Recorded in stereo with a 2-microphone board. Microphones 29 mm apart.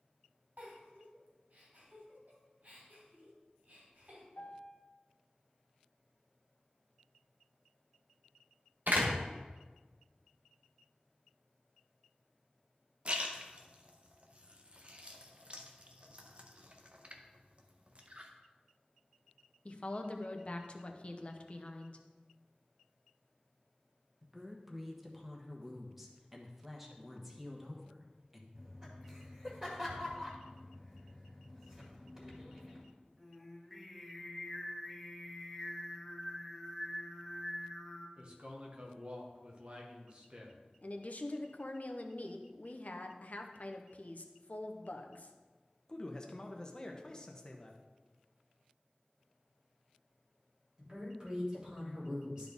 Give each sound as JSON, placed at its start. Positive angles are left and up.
{"t": 0.6, "sound": "a giggle", "side_deg": -65, "distance_m": 2.5}
{"t": 4.4, "sound": "a piano", "side_deg": 65, "distance_m": 1.7}
{"t": 8.9, "sound": "a door slam", "side_deg": -75, "distance_m": 1.4}
{"t": 13.1, "sound": "a splash", "side_deg": -40, "distance_m": 0.8}
{"t": 19.6, "sound": "a woman speaking", "side_deg": 40, "distance_m": 0.8}
{"t": 24.2, "sound": "a woman speaking", "side_deg": -10, "distance_m": 1.2}
{"t": 28.6, "sound": "laughter", "side_deg": -20, "distance_m": 1.8}
{"t": 33.2, "sound": "singing", "side_deg": 0, "distance_m": 1.4}
{"t": 38.2, "sound": "a man speaking", "side_deg": -35, "distance_m": 1.5}
{"t": 40.8, "sound": "a woman speaking", "side_deg": 60, "distance_m": 0.8}
{"t": 45.9, "sound": "a man speaking", "side_deg": 20, "distance_m": 1.0}
{"t": 50.8, "sound": "a woman speaking", "side_deg": -25, "distance_m": 3.0}